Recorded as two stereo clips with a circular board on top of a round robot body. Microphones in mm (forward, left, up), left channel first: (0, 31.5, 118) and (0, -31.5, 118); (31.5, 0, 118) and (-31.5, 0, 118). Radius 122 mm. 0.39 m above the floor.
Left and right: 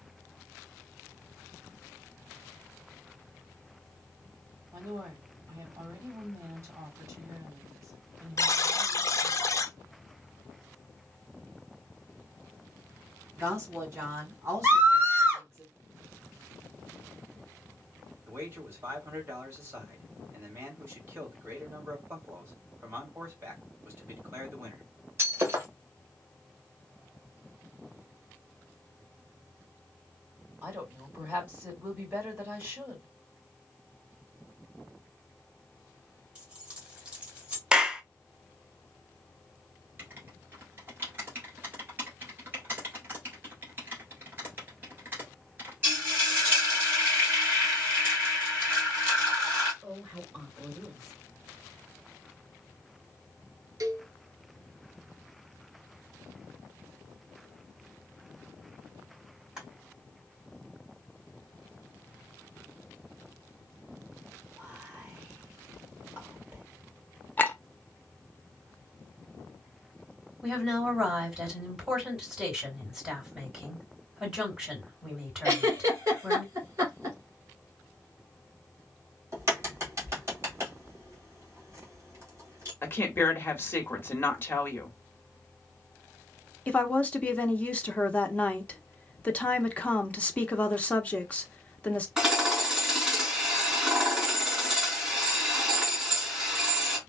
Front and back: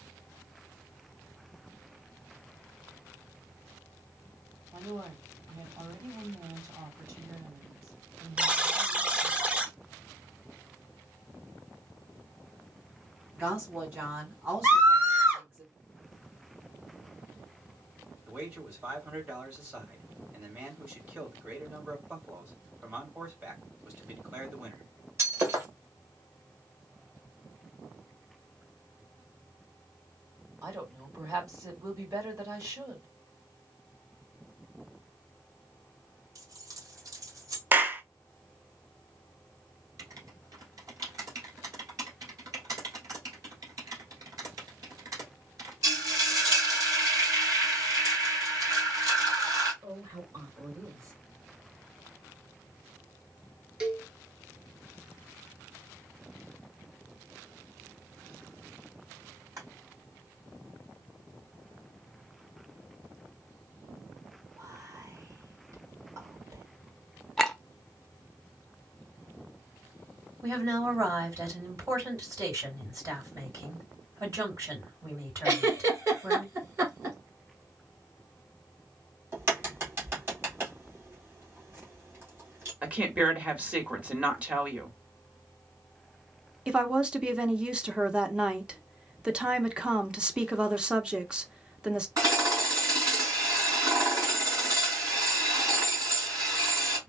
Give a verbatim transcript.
By the way, we have already one man to offer two donations. We have Gospel of John also has the wager was five hundred dollars a side, and the man who should kill the greater number of buffaloes from on horseback was to be declared the winner. I don't know. Perhaps it will be better that I should. Oh, how awful it is. We have now arrived at an important station in staff making, a junction, we may term it, where I can't bear to have secrets and not tell you. If I was to be of any use to her that night, the time had come to speak of other subjects than the...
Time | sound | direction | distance
4.7 | a woman speaking | 140° right | 2.5 m
8.4 | a buzzer | 110° left | 0.7 m
13.3 | a woman speaking | 130° right | 2 m
14.6 | a scream | 145° right | 2 m
18.3 | a man speaking | 135° right | 1.8 m
25.2 | breaking glass | 135° right | 1.5 m
30.6 | a woman speaking | 145° right | 2 m
36.4 | keys jangling | 165° right | 1.5 m
37.7 | a clap | 155° right | 0.7 m
40.0 | writing | 150° right | 1.3 m
45.8 | frying | 150° right | 2.5 m
49.8 | a woman speaking | 155° right | 2.5 m
53.8 | a cowbell | 105° right | 0.9 m
59.6 | chopping | 165° right | 2.5 m
64.5 | whispering | 155° right | 2.5 m
67.4 | a clink | 75° left | 0.7 m
70.4 | a woman speaking | 165° right | 3 m
75.4 | a giggle | 135° right | 1.3 m
79.3 | a crack | 130° right | 1.9 m
82.8 | a woman speaking | 120° left | 1.3 m
86.7 | a woman speaking | 125° left | 0.8 m
92.2 | hammering | 170° right | 2.5 m